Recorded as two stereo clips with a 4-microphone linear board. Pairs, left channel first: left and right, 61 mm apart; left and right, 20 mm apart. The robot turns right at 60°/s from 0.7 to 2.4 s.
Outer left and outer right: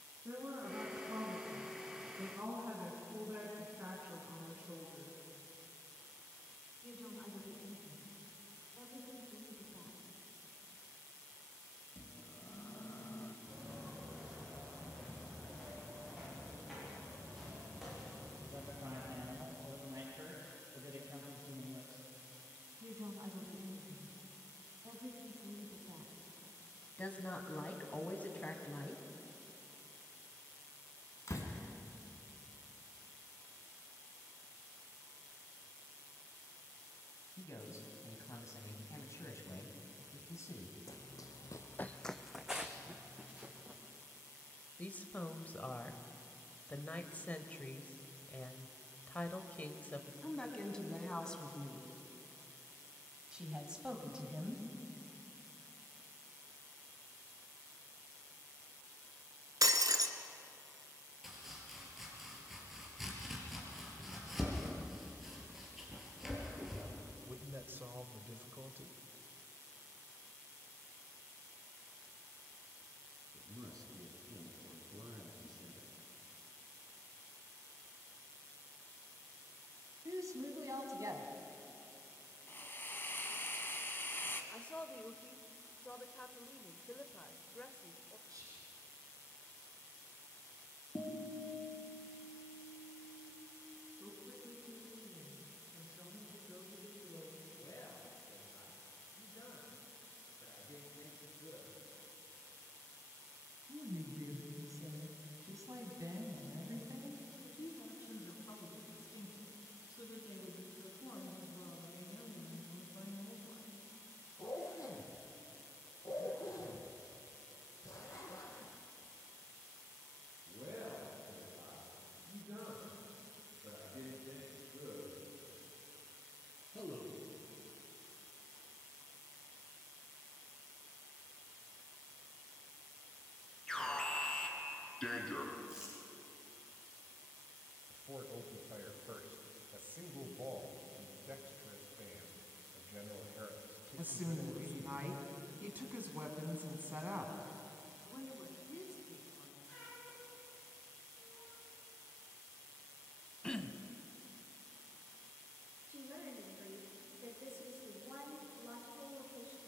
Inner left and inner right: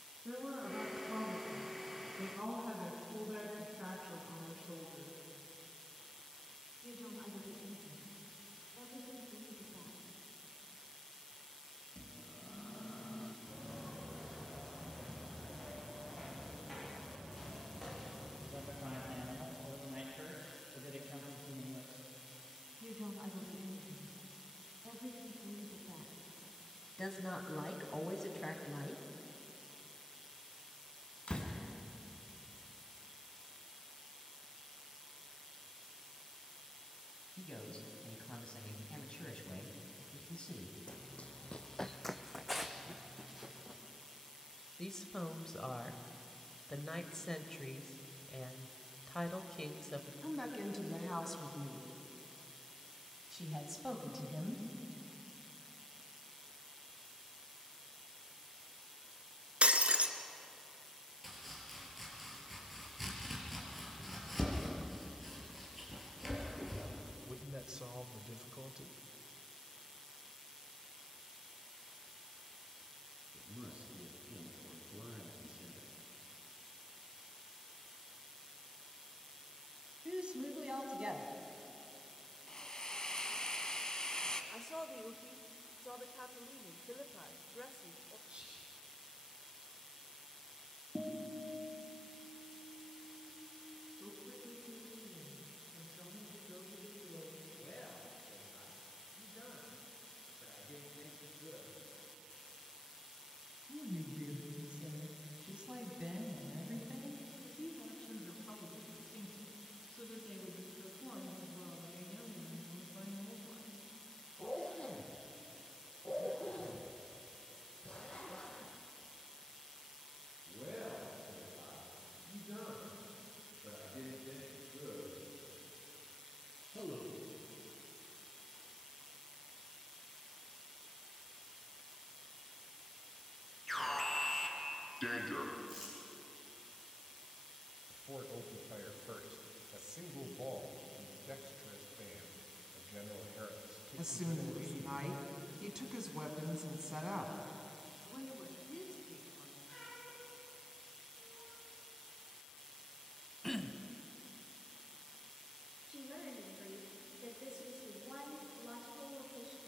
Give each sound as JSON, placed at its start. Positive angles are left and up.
{"t": 0.2, "sound": "a woman speaking", "azimuth_deg": -135, "distance_m": 3.5}
{"t": 6.8, "sound": "a woman speaking", "side_deg": 10, "distance_m": 4.0}
{"t": 11.9, "sound": "a microwave", "side_deg": 40, "distance_m": 1.5}
{"t": 13.4, "sound": "footsteps", "side_deg": -10, "distance_m": 8.5}
{"t": 18.4, "sound": "a man speaking", "side_deg": -65, "distance_m": 5.5}
{"t": 22.8, "sound": "a woman speaking", "side_deg": -60, "distance_m": 3.0}
{"t": 27.0, "sound": "a woman speaking", "side_deg": 25, "distance_m": 2.5}
{"t": 31.3, "sound": "a door slam", "side_deg": 55, "distance_m": 2.5}
{"t": 37.4, "sound": "a man speaking", "side_deg": 55, "distance_m": 2.5}
{"t": 40.9, "sound": "running footsteps", "side_deg": 60, "distance_m": 1.3}
{"t": 44.8, "sound": "a woman speaking", "side_deg": 25, "distance_m": 1.3}
{"t": 50.2, "sound": "a woman speaking", "side_deg": 10, "distance_m": 2.5}
{"t": 53.3, "sound": "a woman speaking", "side_deg": -15, "distance_m": 2.5}
{"t": 59.6, "sound": "breaking glass", "side_deg": -80, "distance_m": 1.3}
{"t": 61.2, "sound": "chopping", "side_deg": 0, "distance_m": 4.5}
{"t": 67.3, "sound": "a man speaking", "side_deg": -35, "distance_m": 1.1}
{"t": 73.3, "sound": "a man speaking", "side_deg": -75, "distance_m": 3.0}
{"t": 80.0, "sound": "a woman speaking", "side_deg": -60, "distance_m": 2.0}
{"t": 82.5, "sound": "a hiss", "side_deg": 35, "distance_m": 1.5}
{"t": 84.5, "sound": "a woman speaking", "side_deg": 20, "distance_m": 0.8}
{"t": 88.3, "sound": "whispering", "side_deg": -65, "distance_m": 3.5}
{"t": 91.0, "sound": "a guitar", "side_deg": 50, "distance_m": 4.0}
{"t": 94.0, "sound": "a woman speaking", "side_deg": -15, "distance_m": 4.5}
{"t": 97.5, "sound": "a man speaking", "side_deg": 60, "distance_m": 5.5}
{"t": 103.7, "sound": "a woman speaking", "side_deg": -65, "distance_m": 2.5}
{"t": 107.4, "sound": "a woman speaking", "side_deg": 70, "distance_m": 3.5}
{"t": 114.4, "sound": "a zipper", "side_deg": 65, "distance_m": 3.0}
{"t": 120.5, "sound": "a man speaking", "side_deg": -60, "distance_m": 6.5}
{"t": 126.7, "sound": "a man speaking", "side_deg": 10, "distance_m": 5.5}
{"t": 133.7, "sound": "an alarm", "side_deg": 10, "distance_m": 2.5}
{"t": 135.7, "sound": "crumpling", "side_deg": -15, "distance_m": 8.0}
{"t": 137.9, "sound": "a man speaking", "side_deg": -35, "distance_m": 2.0}
{"t": 144.0, "sound": "a woman speaking", "side_deg": -30, "distance_m": 2.5}
{"t": 148.1, "sound": "a woman speaking", "side_deg": 40, "distance_m": 3.0}
{"t": 149.7, "sound": "a cat meowing", "side_deg": 10, "distance_m": 9.5}
{"t": 153.4, "sound": "throat clearing", "side_deg": 15, "distance_m": 0.9}
{"t": 155.9, "sound": "a woman speaking", "side_deg": -35, "distance_m": 4.5}